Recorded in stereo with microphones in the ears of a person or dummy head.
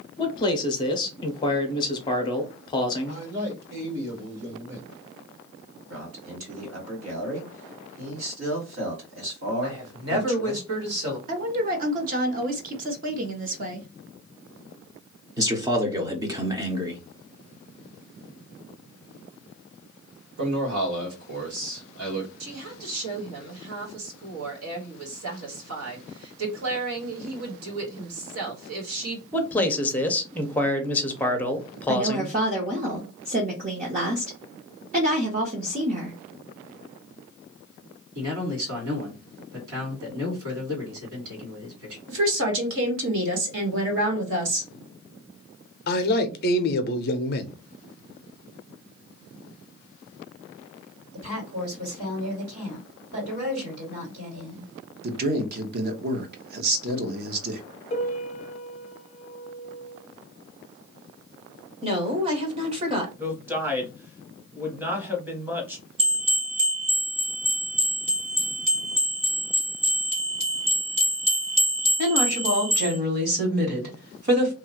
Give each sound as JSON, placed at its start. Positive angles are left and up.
{"t": 0.2, "sound": "a man speaking", "side_deg": 25, "distance_m": 0.6}
{"t": 3.1, "sound": "a man speaking", "side_deg": -55, "distance_m": 1.4}
{"t": 5.9, "sound": "a man speaking", "side_deg": -75, "distance_m": 2.0}
{"t": 9.6, "sound": "a man speaking", "side_deg": -70, "distance_m": 1.8}
{"t": 11.3, "sound": "a woman speaking", "side_deg": -45, "distance_m": 1.0}
{"t": 15.4, "sound": "a man speaking", "side_deg": -15, "distance_m": 0.7}
{"t": 20.4, "sound": "a man speaking", "side_deg": -65, "distance_m": 1.3}
{"t": 22.4, "sound": "a woman speaking", "side_deg": -80, "distance_m": 1.6}
{"t": 29.3, "sound": "a man speaking", "side_deg": 15, "distance_m": 0.6}
{"t": 31.9, "sound": "a woman speaking", "side_deg": -40, "distance_m": 0.7}
{"t": 38.1, "sound": "a man speaking", "side_deg": -85, "distance_m": 2.0}
{"t": 42.1, "sound": "a woman speaking", "side_deg": -70, "distance_m": 1.4}
{"t": 45.9, "sound": "a man speaking", "side_deg": 50, "distance_m": 0.5}
{"t": 51.1, "sound": "a woman speaking", "side_deg": -85, "distance_m": 2.0}
{"t": 55.0, "sound": "a man speaking", "side_deg": -50, "distance_m": 0.7}
{"t": 57.9, "sound": "a piano", "side_deg": 35, "distance_m": 0.6}
{"t": 61.8, "sound": "a woman speaking", "side_deg": -25, "distance_m": 1.0}
{"t": 63.2, "sound": "a man speaking", "side_deg": -10, "distance_m": 1.0}
{"t": 66.0, "sound": "a bell", "side_deg": -25, "distance_m": 0.8}
{"t": 72.0, "sound": "a woman speaking", "side_deg": -50, "distance_m": 1.6}